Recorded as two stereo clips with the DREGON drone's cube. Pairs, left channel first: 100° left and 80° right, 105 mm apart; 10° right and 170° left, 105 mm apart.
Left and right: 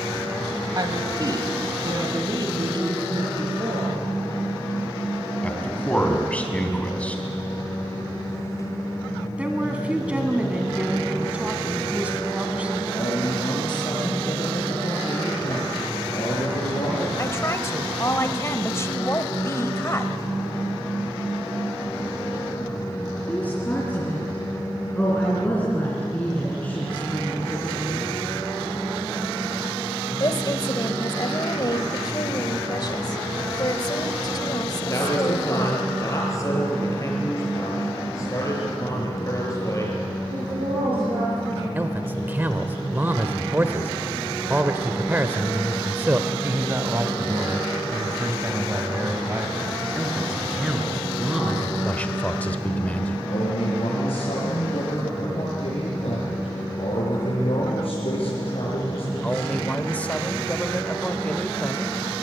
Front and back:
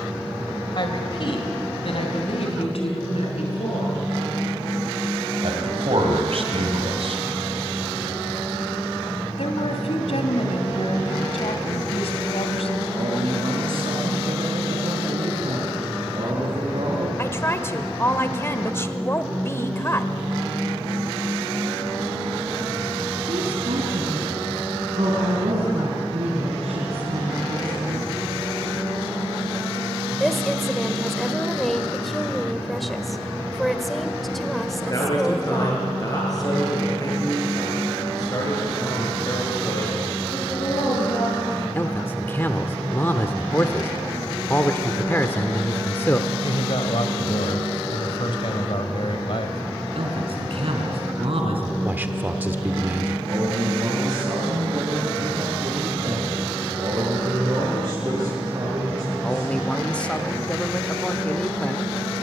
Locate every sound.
0.8 s a woman speaking: 40° right, 2 m; by 4.0 s 35° right, 7 m
5.4 s a man speaking: 175° left, 3 m
9.4 s a woman speaking: 5° right, 2.5 m
12.9 s a man speaking: 145° left, 6 m
17.2 s a woman speaking: 45° left, 1.2 m
23.3 s a woman speaking: 175° left, 3.5 m
30.2 s a woman speaking: 80° left, 1.5 m
34.8 s a man speaking: 40° left, 6.5 m
40.3 s a woman speaking: 55° right, 8.5 m
41.8 s a man speaking: 45° right, 1.0 m
46.4 s a man speaking: 25° right, 2 m
50.0 s a man speaking: 165° right, 4.5 m
51.8 s a man speaking: 140° left, 0.9 m
53.3 s a man speaking: 125° left, 6.5 m
59.2 s a man speaking: 50° left, 0.8 m